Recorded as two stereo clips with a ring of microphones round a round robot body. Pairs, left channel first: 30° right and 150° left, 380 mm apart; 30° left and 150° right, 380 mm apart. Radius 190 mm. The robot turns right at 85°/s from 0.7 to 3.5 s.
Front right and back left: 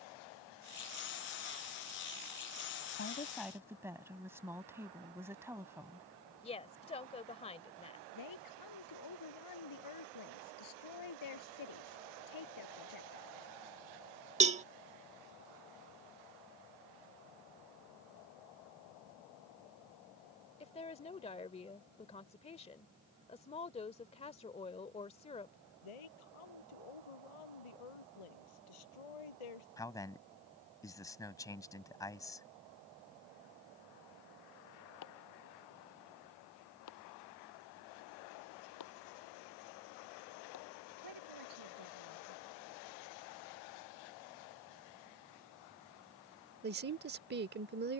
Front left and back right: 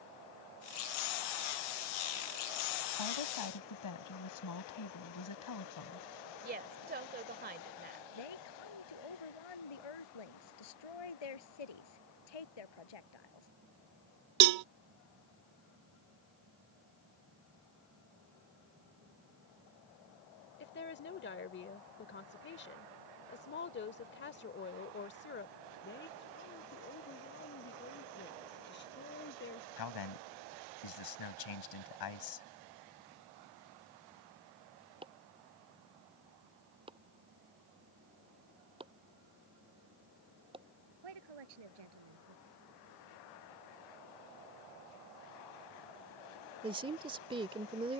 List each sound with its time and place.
3.0 s a woman speaking: 25° left; by 6.1 s 65° left
6.4 s a woman speaking: 95° right
8.1 s a woman speaking: 10° left
14.4 s a cowbell: 145° right
20.6 s a woman speaking: 25° left
25.8 s a woman speaking: 35° right
29.8 s a man speaking: 50° left
35.0 s chopping: 75° right
41.0 s a woman speaking: 175° right
46.6 s a woman speaking: 150° left